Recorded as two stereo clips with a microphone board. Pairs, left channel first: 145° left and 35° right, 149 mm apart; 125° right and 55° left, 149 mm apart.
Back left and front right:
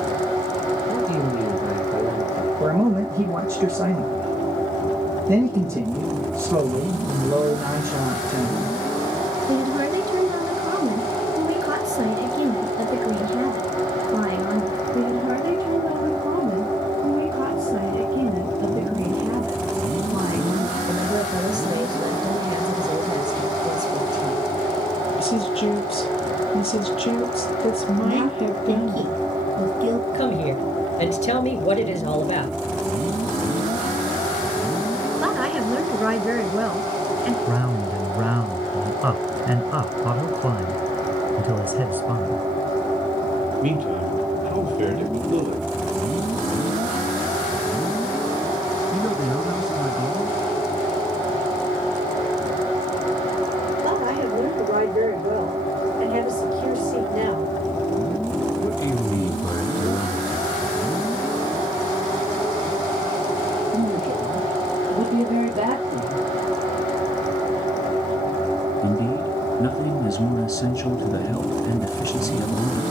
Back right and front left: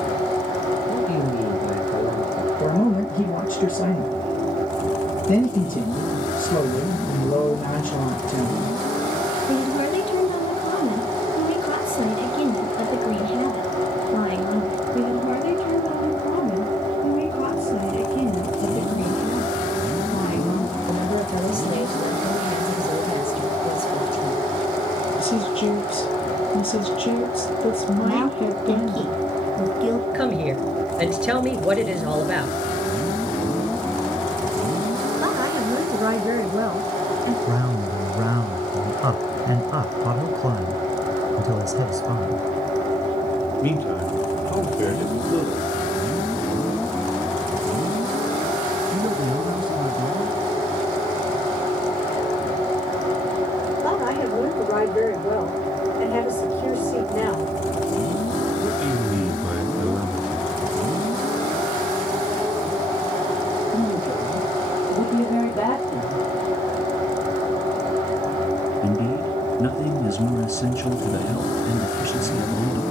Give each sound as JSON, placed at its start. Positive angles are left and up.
{"t": 0.9, "sound": "a man speaking", "azimuth_deg": -100, "distance_m": 3.0}
{"t": 2.6, "sound": "a man speaking", "azimuth_deg": -100, "distance_m": 3.5}
{"t": 9.5, "sound": "a woman speaking", "azimuth_deg": -90, "distance_m": 2.5}
{"t": 14.9, "sound": "a woman speaking", "azimuth_deg": -95, "distance_m": 2.5}
{"t": 20.9, "sound": "a woman speaking", "azimuth_deg": -85, "distance_m": 2.5}
{"t": 25.2, "sound": "a woman speaking", "azimuth_deg": -170, "distance_m": 3.0}
{"t": 28.0, "sound": "a woman speaking", "azimuth_deg": -30, "distance_m": 4.5}
{"t": 30.1, "sound": "a woman speaking", "azimuth_deg": 135, "distance_m": 1.6}
{"t": 35.2, "sound": "a woman speaking", "azimuth_deg": 40, "distance_m": 1.1}
{"t": 37.5, "sound": "a man speaking", "azimuth_deg": 25, "distance_m": 1.1}
{"t": 43.6, "sound": "a man speaking", "azimuth_deg": -50, "distance_m": 2.5}
{"t": 48.9, "sound": "a man speaking", "azimuth_deg": 50, "distance_m": 1.3}
{"t": 53.8, "sound": "a woman speaking", "azimuth_deg": -50, "distance_m": 6.5}
{"t": 58.6, "sound": "a man speaking", "azimuth_deg": 125, "distance_m": 1.1}
{"t": 63.7, "sound": "a woman speaking", "azimuth_deg": -65, "distance_m": 4.5}
{"t": 68.8, "sound": "a man speaking", "azimuth_deg": -175, "distance_m": 1.3}